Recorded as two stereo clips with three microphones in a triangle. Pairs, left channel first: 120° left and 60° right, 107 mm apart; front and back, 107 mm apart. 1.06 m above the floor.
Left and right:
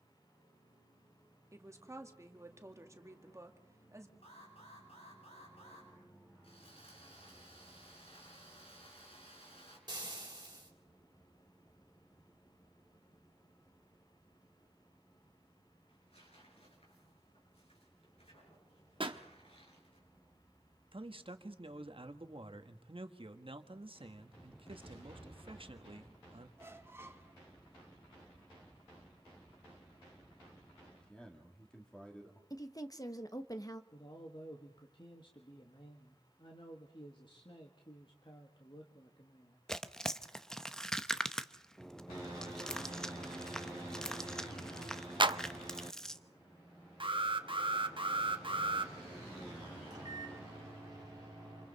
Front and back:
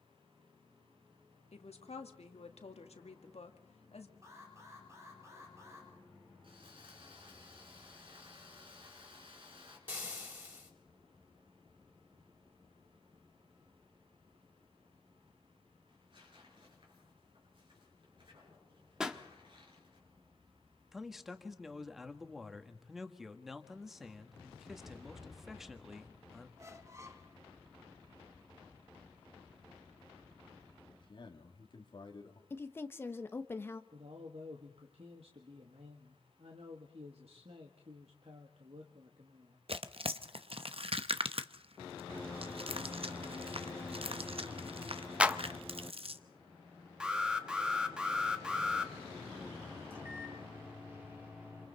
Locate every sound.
1.5 s a woman speaking: straight ahead, 1.8 m
4.2 s an alarm: 120° left, 8.5 m
6.4 s sawing: 145° left, 6 m
9.9 s frying: 110° right, 3.5 m
15.9 s tearing paper: 140° left, 8 m
19.0 s a pop: 95° right, 1.3 m
20.9 s a man speaking: 95° right, 1.4 m
26.6 s a squeak: 125° right, 0.9 m
30.8 s a man speaking: 40° left, 3 m
32.5 s a woman speaking: 65° left, 1.2 m
33.9 s a man speaking: 165° left, 1.7 m
39.7 s tearing paper: 155° right, 0.8 m
45.2 s a clap: 100° right, 0.7 m
47.0 s an alarm: 100° right, 1.2 m
49.9 s a microwave: 110° right, 2.0 m